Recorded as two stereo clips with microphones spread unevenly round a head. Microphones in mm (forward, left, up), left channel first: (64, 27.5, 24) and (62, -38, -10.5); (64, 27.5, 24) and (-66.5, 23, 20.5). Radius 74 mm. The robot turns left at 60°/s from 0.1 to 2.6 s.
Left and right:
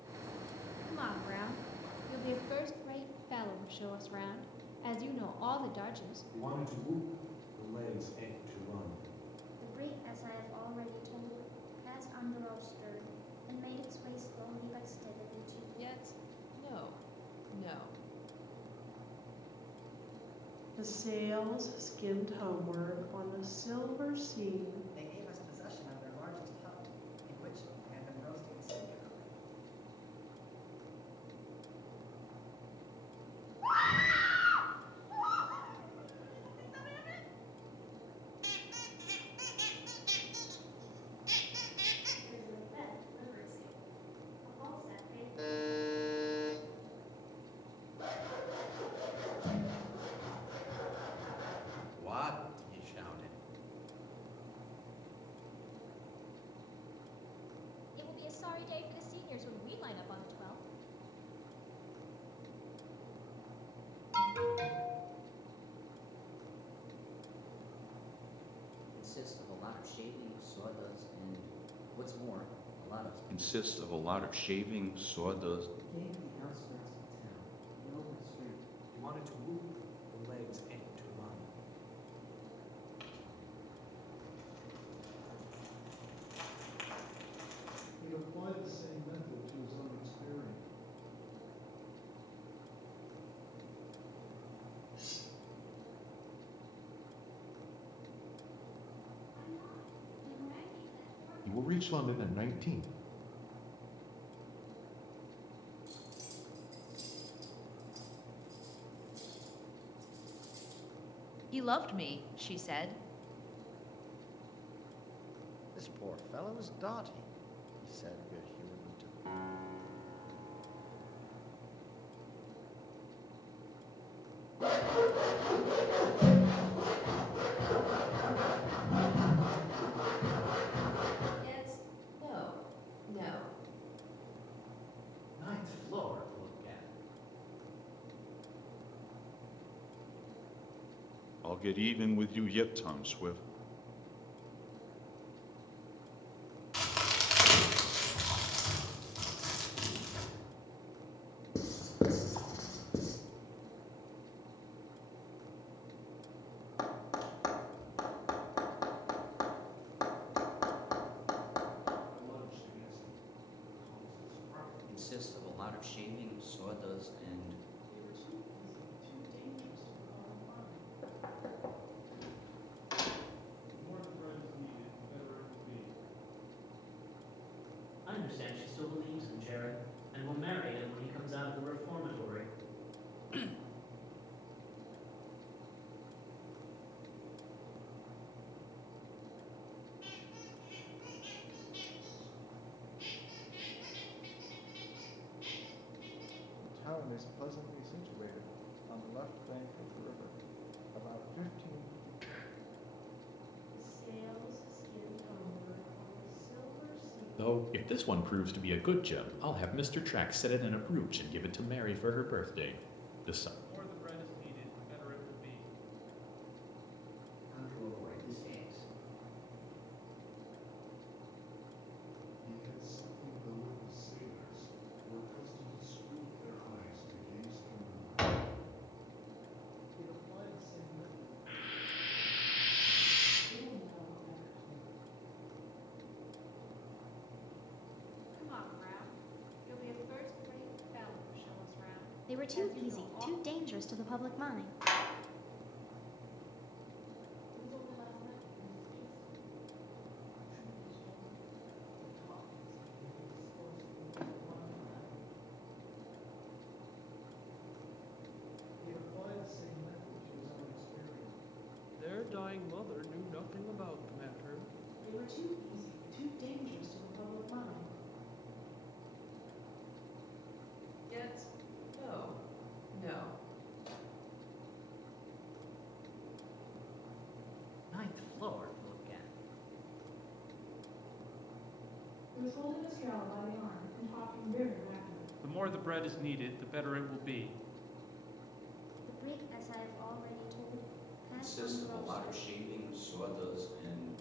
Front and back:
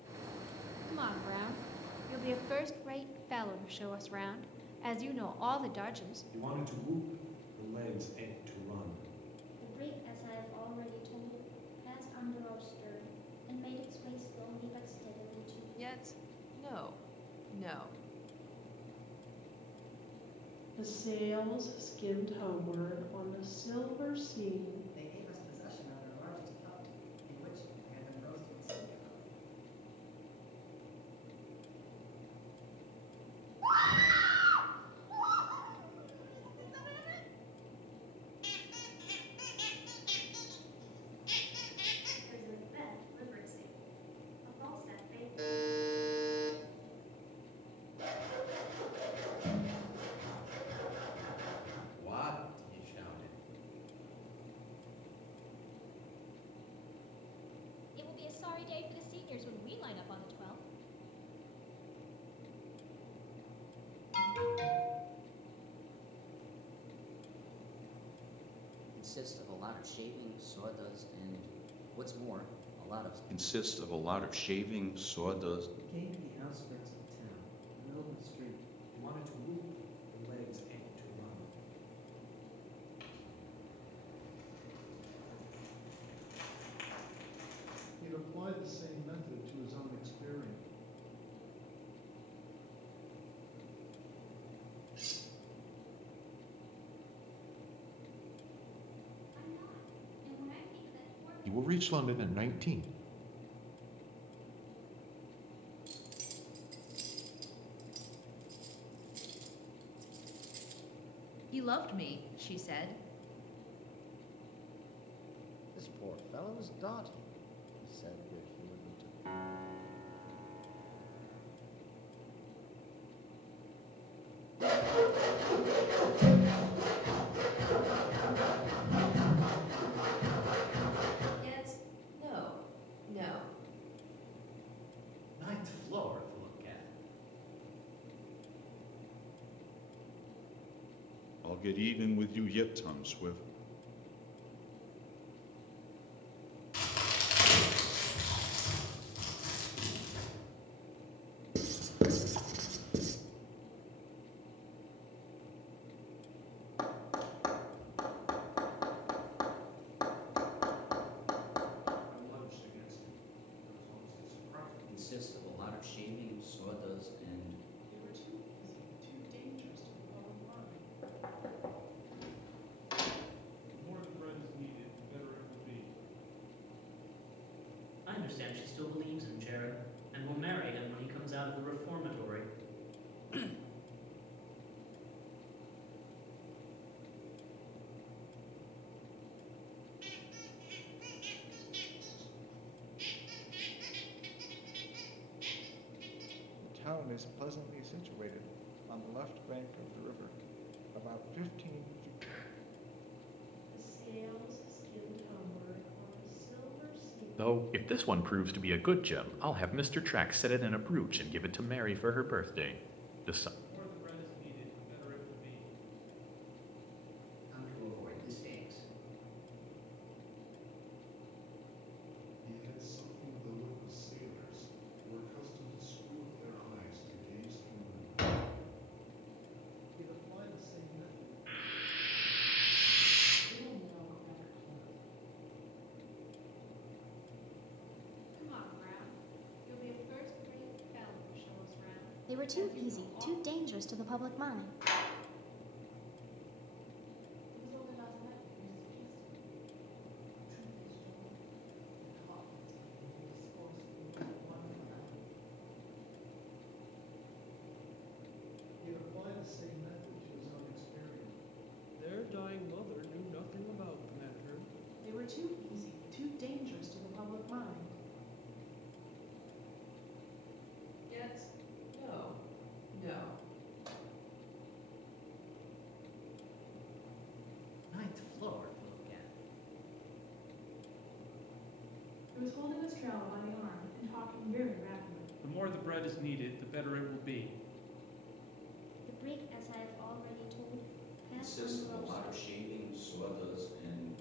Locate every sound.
0.9 s a woman speaking: 160° right, 0.7 m; by 6.2 s 95° left, 0.7 m
6.3 s a man speaking: 165° left, 2.5 m
9.6 s a woman speaking: 55° right, 1.8 m
15.8 s a woman speaking: 90° left, 0.8 m
20.8 s a woman speaking: 55° right, 1.8 m
24.9 s a man speaking: 10° left, 4.5 m
28.7 s a cowbell: 110° left, 0.9 m
33.6 s a scream: 150° right, 0.9 m
38.4 s a squeak: 65° right, 1.1 m
42.3 s a woman speaking: 170° right, 3.5 m
45.4 s a buzzer: 165° left, 2 m
48.0 s scissors: 150° left, 4.5 m
52.0 s a man speaking: 20° right, 2.5 m
58.0 s a woman speaking: 40° left, 1.1 m
64.1 s an alarm: 45° right, 2 m
69.0 s a man speaking: 160° left, 1.0 m
73.3 s a man speaking: 95° right, 0.7 m
75.8 s a man speaking: 170° left, 1.1 m
78.9 s a man speaking: 15° right, 3 m
83.0 s crumpling: 5° right, 4.5 m
88.0 s a man speaking: 135° left, 1.5 m
95.0 s cutlery clinking: 155° left, 1.6 m
99.3 s a woman speaking: straight behind, 1.8 m
101.5 s a man speaking: 145° left, 0.6 m
105.9 s keys jangling: 150° right, 0.9 m
111.5 s a woman speaking: straight ahead, 0.9 m
115.8 s a man speaking: 35° right, 0.7 m
119.2 s a piano: 125° right, 0.7 m
124.6 s scissors: 165° left, 4 m
131.4 s a woman speaking: 155° left, 3 m
135.4 s a man speaking: 165° left, 3 m
141.4 s a man speaking: 5° left, 0.7 m
146.7 s a crack: 5° right, 2.5 m
151.6 s writing: 165° left, 0.8 m
156.8 s tapping: 60° left, 1.8 m
162.1 s a man speaking: 175° right, 5 m
164.9 s a man speaking: straight ahead, 1.9 m
167.9 s a woman speaking: 145° left, 3 m
171.0 s knocking: 55° left, 1.6 m
173.7 s a man speaking: 155° left, 1.5 m
178.1 s a man speaking: 175° right, 3 m
183.3 s throat clearing: 70° left, 0.6 m
190.0 s a squeak: 165° left, 1.8 m
196.6 s a man speaking: 150° left, 0.7 m
202.2 s whispering: 100° right, 0.7 m
203.7 s a woman speaking: 155° left, 5 m
207.4 s a man speaking: 105° left, 0.6 m
213.6 s a man speaking: 15° left, 4 m
217.5 s a man speaking: 170° left, 4.5 m
222.4 s a man speaking: 150° left, 4.5 m
228.2 s a door slam: 5° left, 2 m
230.0 s a man speaking: 165° right, 1.2 m
231.5 s frying: 175° right, 4 m
233.5 s a woman speaking: 135° left, 3.5 m
238.4 s a woman speaking: 20° left, 2.5 m
242.3 s a woman speaking: 150° right, 0.6 m
244.8 s a clap: straight ahead, 3.5 m
247.5 s a woman speaking: straight behind, 4.5 m
254.2 s a sliding door: 20° right, 1.1 m
258.8 s a man speaking: 140° left, 4 m
262.0 s a woman speaking: straight ahead, 1.1 m
265.0 s a woman speaking: 115° left, 1.7 m
271.1 s a woman speaking: 20° left, 4 m
273.9 s a microwave: 125° left, 3 m
277.9 s a man speaking: 10° left, 1.0 m
282.3 s a woman speaking: 170° right, 3 m
285.4 s a man speaking: 25° right, 1.4 m
289.1 s a woman speaking: 40° left, 1.9 m
291.3 s a man speaking: 20° right, 5 m